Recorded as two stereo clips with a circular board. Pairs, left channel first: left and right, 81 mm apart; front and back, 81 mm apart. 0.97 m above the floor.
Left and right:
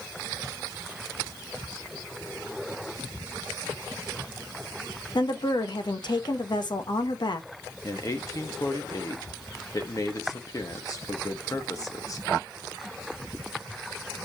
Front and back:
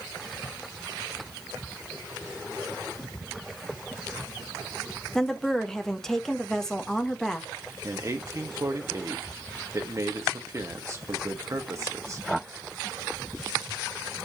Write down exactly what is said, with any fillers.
Then the bird, having taken the vessel on her back. In eighteen forty-eight, it made its appearance for good purposes.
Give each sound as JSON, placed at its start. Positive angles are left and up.
{"t": 5.2, "sound": "a woman speaking", "azimuth_deg": 85, "distance_m": 1.0}
{"t": 7.8, "sound": "a man speaking", "azimuth_deg": 135, "distance_m": 1.3}